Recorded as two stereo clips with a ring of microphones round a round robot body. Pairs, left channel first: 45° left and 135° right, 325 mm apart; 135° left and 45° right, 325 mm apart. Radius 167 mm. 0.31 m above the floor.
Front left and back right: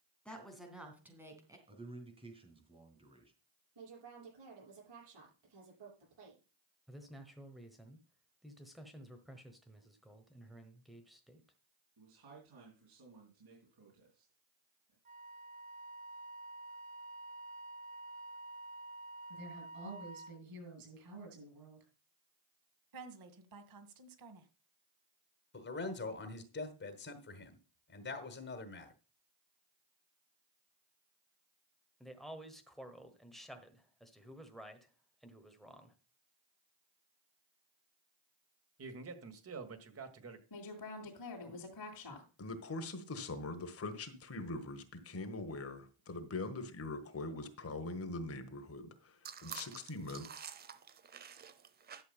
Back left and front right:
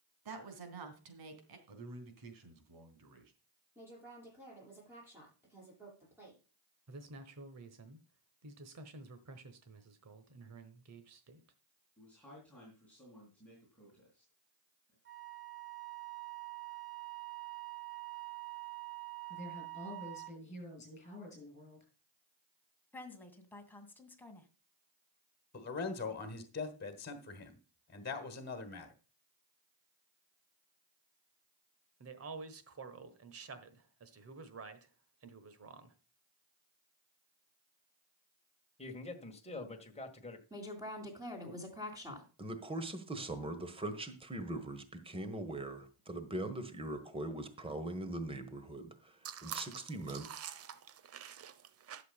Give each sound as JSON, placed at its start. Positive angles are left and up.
{"t": 0.2, "sound": "a woman speaking", "azimuth_deg": -40, "distance_m": 3.0}
{"t": 1.7, "sound": "a man speaking", "azimuth_deg": -60, "distance_m": 2.5}
{"t": 3.8, "sound": "a woman speaking", "azimuth_deg": -130, "distance_m": 8.5}
{"t": 6.9, "sound": "a man speaking", "azimuth_deg": -45, "distance_m": 1.3}
{"t": 12.0, "sound": "a man speaking", "azimuth_deg": -140, "distance_m": 4.0}
{"t": 15.1, "sound": "a flute", "azimuth_deg": -80, "distance_m": 1.3}
{"t": 19.3, "sound": "a woman speaking", "azimuth_deg": -155, "distance_m": 8.0}
{"t": 22.9, "sound": "a woman speaking", "azimuth_deg": -140, "distance_m": 2.0}
{"t": 25.5, "sound": "a man speaking", "azimuth_deg": 85, "distance_m": 1.7}
{"t": 32.0, "sound": "a man speaking", "azimuth_deg": -45, "distance_m": 1.5}
{"t": 38.8, "sound": "a man speaking", "azimuth_deg": -160, "distance_m": 1.8}
{"t": 40.5, "sound": "a woman speaking", "azimuth_deg": 35, "distance_m": 3.0}
{"t": 42.4, "sound": "a man speaking", "azimuth_deg": 25, "distance_m": 1.4}
{"t": 49.2, "sound": "chewing", "azimuth_deg": -80, "distance_m": 0.8}